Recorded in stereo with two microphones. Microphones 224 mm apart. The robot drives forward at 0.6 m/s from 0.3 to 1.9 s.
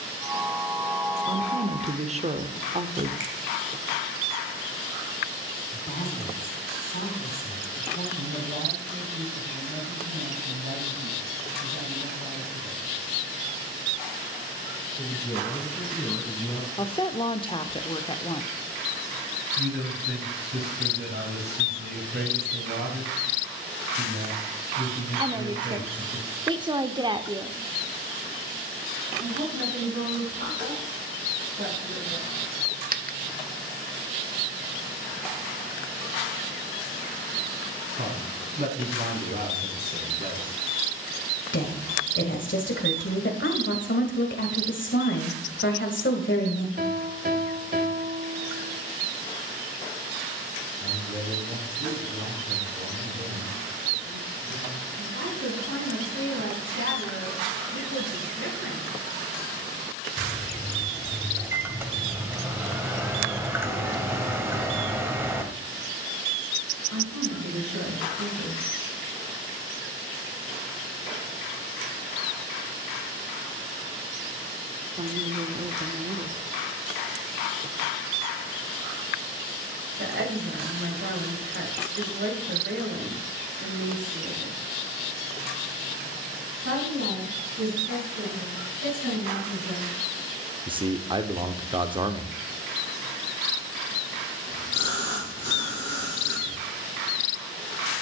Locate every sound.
1.3 s a woman speaking: 30° right (ahead or behind), 0.9 m
3.2 s a finger snap: 65° right (ahead or behind), 2.5 m
5.7 s a woman speaking: 40° left (ahead or behind), 3.5 m
8.2 s a man speaking: 75° right (ahead or behind), 7 m
15.0 s a man speaking: 15° left (ahead or behind), 5 m
16.8 s a woman speaking: 25° left (ahead or behind), 0.7 m
19.6 s a man speaking: 55° right (ahead or behind), 3.5 m
25.2 s a woman speaking: 20° right (ahead or behind), 0.8 m
29.2 s a woman speaking: 55° right (ahead or behind), 3 m
32.9 s a dropped coin: 45° right (ahead or behind), 0.7 m
38.0 s a man speaking: 40° right (ahead or behind), 4.5 m
41.5 s a woman speaking: 65° left (ahead or behind), 1.7 m
46.8 s a piano: 45° right (ahead or behind), 1.7 m
50.8 s a man speaking: 80° right, 5 m
55.0 s a woman speaking: 70° right (ahead or behind), 3 m
60.2 s a microwave: 10° right (ahead or behind), 1.6 m
66.9 s a woman speaking: 80° right, 6.5 m
68.6 s a bird: 50° right (ahead or behind), 3.5 m
75.0 s a woman speaking: 30° right (ahead or behind), 0.8 m
80.0 s a woman speaking: 60° right (ahead or behind), 2.5 m
86.6 s a woman speaking: 75° right (ahead or behind), 3.5 m
90.7 s a man speaking: 25° right (ahead or behind), 0.8 m
94.5 s a splash: 55° right (ahead or behind), 5 m